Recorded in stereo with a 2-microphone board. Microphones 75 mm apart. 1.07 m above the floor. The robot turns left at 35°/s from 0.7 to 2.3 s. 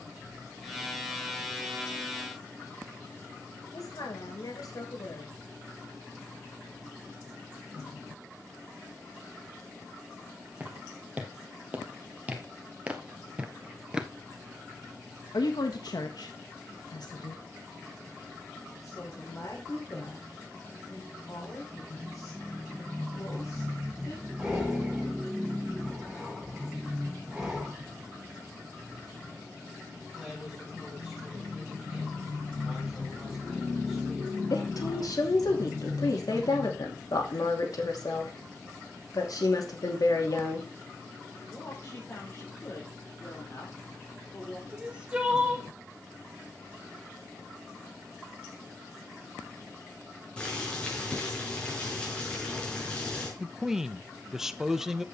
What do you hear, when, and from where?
3.7 s a woman speaking: 60° left (ahead or behind), 5 m
10.6 s footsteps: 25° right (ahead or behind), 2.5 m; by 14.1 s 15° right (ahead or behind), 1.0 m
15.3 s a woman speaking: 75° left (ahead or behind), 1.1 m
18.8 s a woman speaking: 50° left (ahead or behind), 3.5 m
24.4 s breathing: 15° right (ahead or behind), 6 m
30.0 s a man speaking: 10° right (ahead or behind), 6.5 m
34.5 s a woman speaking: 60° left (ahead or behind), 2.5 m
41.5 s a woman speaking: 30° left (ahead or behind), 3.5 m
44.7 s crying: 15° right (ahead or behind), 2 m
50.4 s boiling: 15° left (ahead or behind), 5 m
53.4 s a man speaking: 5° right (ahead or behind), 0.8 m